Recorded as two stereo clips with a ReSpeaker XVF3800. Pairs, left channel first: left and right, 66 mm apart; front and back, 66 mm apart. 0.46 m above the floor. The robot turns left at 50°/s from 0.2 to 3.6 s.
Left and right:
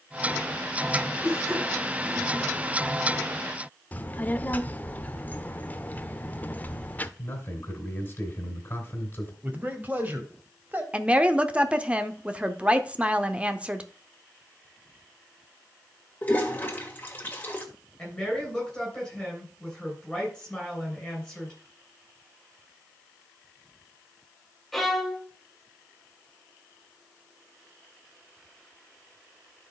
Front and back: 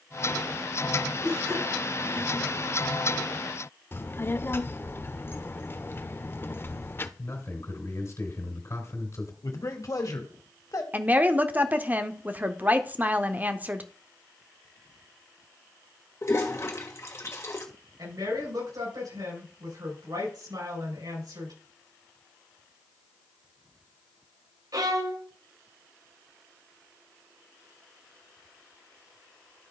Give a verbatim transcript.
I don't know. Nothing could reinstate him in the confidence of... With great pleasure. And Mary looked up at him with her bright smile and answered... And Mary looked up at him with her bright smile and answered...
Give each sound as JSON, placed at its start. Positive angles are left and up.
{"t": 1.2, "sound": "a cough", "azimuth_deg": -65, "distance_m": 6.5}
{"t": 3.9, "sound": "a child speaking", "azimuth_deg": 35, "distance_m": 0.8}
{"t": 7.2, "sound": "a man speaking", "azimuth_deg": 35, "distance_m": 2.5}
{"t": 9.4, "sound": "a man speaking", "azimuth_deg": -30, "distance_m": 2.0}
{"t": 10.9, "sound": "a woman speaking", "azimuth_deg": -140, "distance_m": 0.8}
{"t": 16.2, "sound": "a toilet flushing", "azimuth_deg": 35, "distance_m": 1.7}
{"t": 18.0, "sound": "a woman speaking", "azimuth_deg": 175, "distance_m": 6.5}
{"t": 24.7, "sound": "a violin", "azimuth_deg": 180, "distance_m": 1.2}